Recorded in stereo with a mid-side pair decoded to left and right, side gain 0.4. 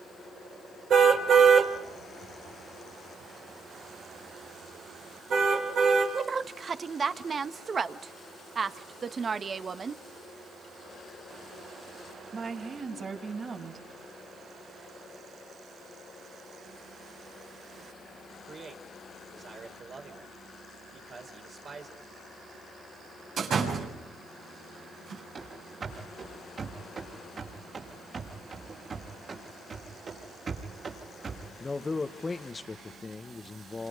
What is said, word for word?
Without cutting that man's throat? Asked the Thenardier woman. My hands are benumbed. Create, desireth the loving one, because he despises. No, though acquaintance with the thing was involved.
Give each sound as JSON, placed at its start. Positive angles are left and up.
{"t": 0.9, "sound": "a car horn", "azimuth_deg": -60, "distance_m": 2.5}
{"t": 6.1, "sound": "a woman speaking", "azimuth_deg": -40, "distance_m": 1.4}
{"t": 12.3, "sound": "a woman speaking", "azimuth_deg": -50, "distance_m": 6.5}
{"t": 18.3, "sound": "a man speaking", "azimuth_deg": -45, "distance_m": 5.0}
{"t": 23.4, "sound": "a door slam", "azimuth_deg": -70, "distance_m": 7.5}
{"t": 25.4, "sound": "running footsteps", "azimuth_deg": -45, "distance_m": 6.5}
{"t": 31.6, "sound": "a man speaking", "azimuth_deg": 30, "distance_m": 1.4}